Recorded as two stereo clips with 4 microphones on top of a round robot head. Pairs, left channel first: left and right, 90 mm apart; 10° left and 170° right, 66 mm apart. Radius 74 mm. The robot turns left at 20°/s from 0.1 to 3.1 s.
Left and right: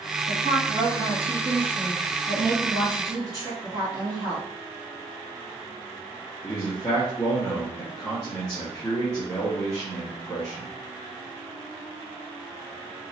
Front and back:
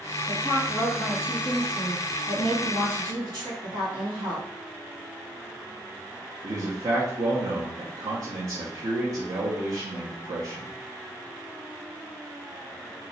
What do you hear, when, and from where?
0.3 s a woman speaking: 85° right, 2 m; by 4.5 s 145° right, 2 m
6.4 s a man speaking: 170° left, 0.9 m